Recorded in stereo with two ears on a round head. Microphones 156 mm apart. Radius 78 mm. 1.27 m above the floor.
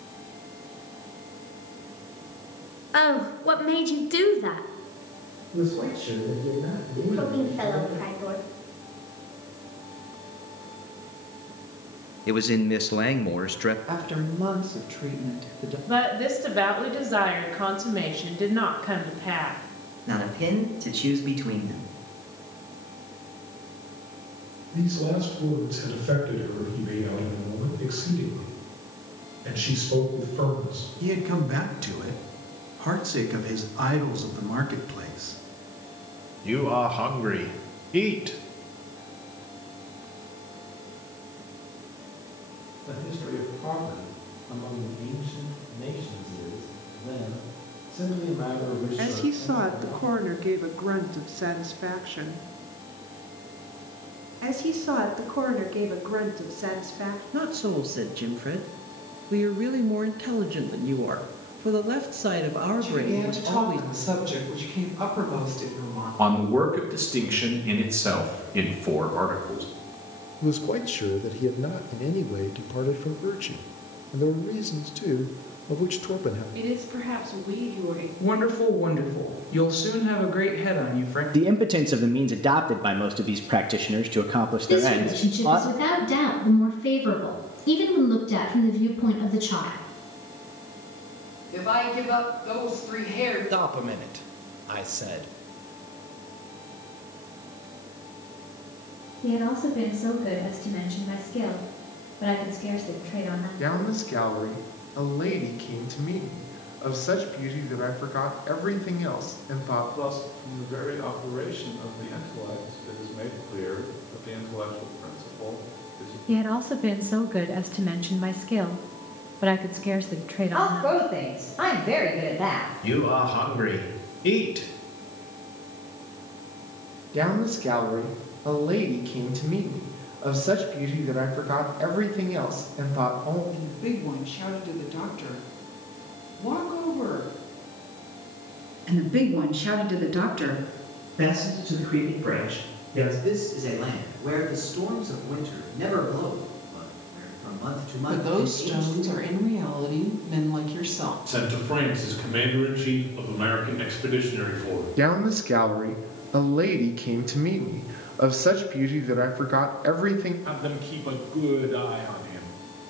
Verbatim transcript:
Oh, what made you do that? He was quite sure that he had not Keep looking, fellow, cried Thorpe. It was in Miss Langmore's dress. After months of treatment, the but this devoutly desired consummation did not come to pass. Not a pin to choose between them. These last words had affected her, he made out in a moment, exceedingly. And she spoke with firmness. He had come back to it, heartsick of his idols of the marketplace. You are hungry. Eat! The history of property among the ancient nations is, then, simply a matter of research. As he saw it, the coroner gave a grunt of satisfaction. As he saw it, the coroner gave a grunt of satisfaction. Not so, said Jimfred. We are really more intelligent than you are, for the left side of our brain began to talk on the subject which came uppermost in her mind. On the work of distinction in itself, in four articles. He was quite sure that he had not in any way departed from virtue, and there were reasons, too, of which Torpenhow. It is perhaps we who are... Wonderful, wonderful. You'll soon have a great head on you, Frank. The impotence of the means adopted by most of these practitioners to accomplish their ends... This relationship ought... is without doubt the more favorable, even when looked at from the viewpoint of the child. If I give up those three hairs... Stop a minute, I said. He had also been so good as to mention my skill, but I could scarcely trade on that. Down this gallery, a lady came to meet me, of such beauty that I forgot everything else and thought... Thus, from the very operation of the intellect, it is made clear that the intellectual principle is... He had also been so good as to mention my skill, but I could scarcely trade on that. I'll throw things. I'm very good at that. You are hungry. Eat! Down this gallery, a lady came to meet me, of such beauty that I forgot everything else and thought only... And the big one shouted to the doctor, walk over. And the big one shouted to the doctor, fastened to the creeping branch, because this is a land where the storms of winter never blow, but where from month to month... But those stones are in reality men like yourself. Sent to France as Commander-in-Chief of American Expeditionary Force. Down this gallery, a lady came to meet me, of such beauty that I forgot everything. Have them keep a good eye on him.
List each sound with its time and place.
2.9 s a woman speaking: 65° left (ahead or behind), 0.8 m
5.5 s a man speaking: 75° right (ahead or behind), 2 m
7.0 s a woman speaking: 15° right (ahead or behind), 4 m
12.3 s a man speaking: 65° left (ahead or behind), 0.6 m
13.9 s a woman speaking: 30° right (ahead or behind), 1.4 m
15.9 s a woman speaking: 20° right (ahead or behind), 1.7 m
20.1 s a man speaking: 65° right (ahead or behind), 1.7 m
24.7 s a man speaking: 80° right, 6 m
31.0 s a man speaking: 85° right, 1.4 m
36.4 s a man speaking: 5° right (ahead or behind), 1.3 m
42.9 s a man speaking: 10° left (ahead or behind), 2.5 m
49.0 s a woman speaking: 70° right (ahead or behind), 0.8 m
54.4 s a woman speaking: 85° right, 1.1 m
57.3 s a woman speaking: 60° right (ahead or behind), 1.0 m
62.8 s a woman speaking: 25° right (ahead or behind), 3.5 m
66.2 s a man speaking: 15° right (ahead or behind), 1.9 m
70.4 s a man speaking: 40° left (ahead or behind), 0.8 m
76.5 s a woman speaking: 70° right (ahead or behind), 2 m
78.2 s a woman speaking: 80° left, 1.9 m
81.3 s a man speaking: 25° right (ahead or behind), 0.5 m
84.7 s a woman speaking: 75° left (ahead or behind), 2.0 m
91.5 s a woman speaking: 60° left (ahead or behind), 4 m
93.5 s a man speaking: 45° right (ahead or behind), 0.9 m
99.2 s a woman speaking: 50° left (ahead or behind), 2.5 m
103.6 s a man speaking: 70° left (ahead or behind), 1.4 m
110.0 s a man speaking: 10° left (ahead or behind), 3.5 m
116.3 s a woman speaking: 10° right (ahead or behind), 0.9 m
120.5 s a woman speaking: 5° right (ahead or behind), 1.7 m
122.8 s a man speaking: 75° left (ahead or behind), 2 m
127.1 s a man speaking: 30° right (ahead or behind), 1.7 m
133.5 s a woman speaking: 40° left (ahead or behind), 2.5 m
138.9 s a woman speaking: 70° right (ahead or behind), 2.5 m
141.2 s a man speaking: 80° right, 6 m
143.2 s a man speaking: 80° right, 3.5 m
148.1 s a woman speaking: 30° right (ahead or behind), 1.8 m
151.3 s a man speaking: 35° right (ahead or behind), 3.5 m
155.0 s a man speaking: 55° right (ahead or behind), 0.8 m
160.4 s a man speaking: 75° right (ahead or behind), 1.9 m